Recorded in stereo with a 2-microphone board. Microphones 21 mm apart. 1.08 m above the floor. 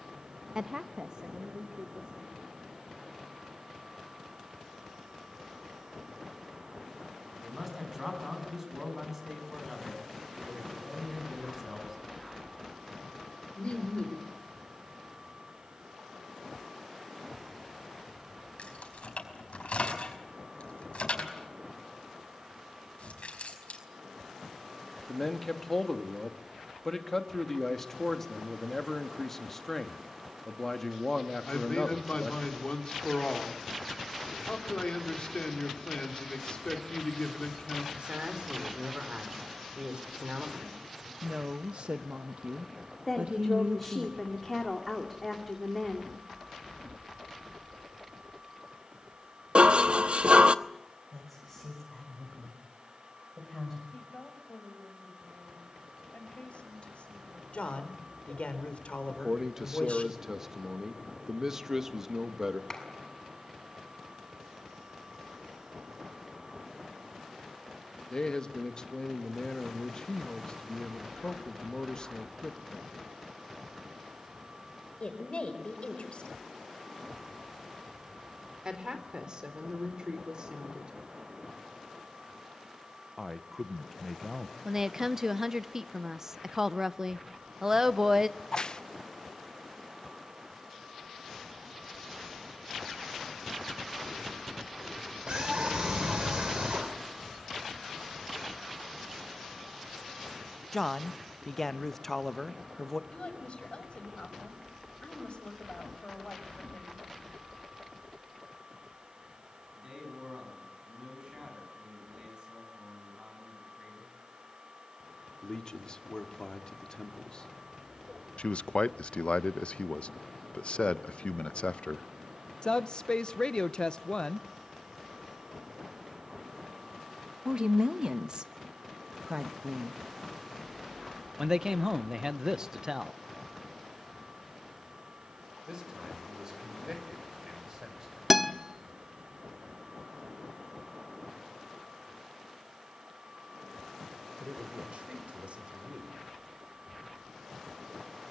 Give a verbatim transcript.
At half past seven, we treat the sick. They must have dropped out of this world unstayed for another, where they could only enjoy themselves. The men kept hold of the rope, but it cut through the ice towards them with an ever-increasing strength, obliging one after I've another. I've made up my mind once for all. How can I understand your plans and expect you to give an account? Sir, he never asked. He is economical. No, said Montague. Then but he, he drove the sheep and the cattle out after the men. Let's cease that looking. The Count and hastened to see her. John, began Ruth Tolliver. According to Sarah's testimony, the mistress was no better. Day has been explaining the manner in which he hopes to be able to cope with the motor slope difficulty. It may be interesting. At half past seven, the retreat was sounded. I couldn't make out. When they had come to a hundred feet from us, I called roughly, "Hello, boys." John, began Ruth Tolliver, her voice. You like Mister Elton, Papa? I must look about for a wife for him. Day wore on. No shadow would lay itself on the line of the crater. Leeches were applied to the temples. She was quite as delighted as he was, but said a few minutes after, "Subspace radio test one. Forty millions, cried the Queen. When they came home, they had this to tell. This time he was convicted and sentenced. But it would be a treat to listen to you.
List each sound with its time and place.
0.6 s a woman speaking: 40° right (ahead or behind), 0.5 m; by 2.5 s 50° right (ahead or behind), 3 m
7.4 s a man speaking: 15° right (ahead or behind), 8 m
13.6 s laughter: 65° left (ahead or behind), 3.5 m
18.6 s keys jangling: 75° left (ahead or behind), 5 m
25.1 s a man speaking: 15° left (ahead or behind), 2 m
31.5 s a man speaking: 45° left (ahead or behind), 3 m
37.9 s a man speaking: 60° right (ahead or behind), 4.5 m
41.2 s a woman speaking: 75° right (ahead or behind), 0.7 m
43.1 s a woman speaking: 10° left (ahead or behind), 2.5 m
49.5 s dishes clattering: 65° right (ahead or behind), 0.9 m
51.1 s a woman speaking: 5° right (ahead or behind), 6 m
53.9 s a woman speaking: 75° left (ahead or behind), 6 m
57.5 s a man speaking: 85° left, 4 m
59.1 s a man speaking: 25° right (ahead or behind), 1.5 m
62.7 s a clap: 25° left (ahead or behind), 6.5 m
68.1 s a man speaking: 40° left (ahead or behind), 1.6 m
75.0 s a woman speaking: 60° left (ahead or behind), 5.5 m
78.7 s a woman speaking: 40° right (ahead or behind), 4 m
83.2 s a man speaking: centre (ahead or behind), 0.8 m
84.7 s a woman speaking: 20° right (ahead or behind), 0.7 m
88.4 s a crack: 45° left (ahead or behind), 0.6 m
95.3 s a scream: 50° right (ahead or behind), 4 m
100.7 s a man speaking: 20° left (ahead or behind), 0.7 m
103.1 s a woman speaking: 60° left (ahead or behind), 5.5 m
109.7 s a man speaking: 45° right (ahead or behind), 8 m
115.4 s a man speaking: 40° left (ahead or behind), 1.9 m
118.4 s a man speaking: 70° left (ahead or behind), 0.6 m
122.6 s a woman speaking: 45° left (ahead or behind), 0.6 m
127.5 s a woman speaking: 45° right (ahead or behind), 1.2 m
131.4 s a man speaking: 30° right (ahead or behind), 0.8 m
135.7 s a man speaking: 35° right (ahead or behind), 5.5 m
138.3 s a guitar: 10° right (ahead or behind), 1.5 m
144.4 s a man speaking: 85° right, 3.5 m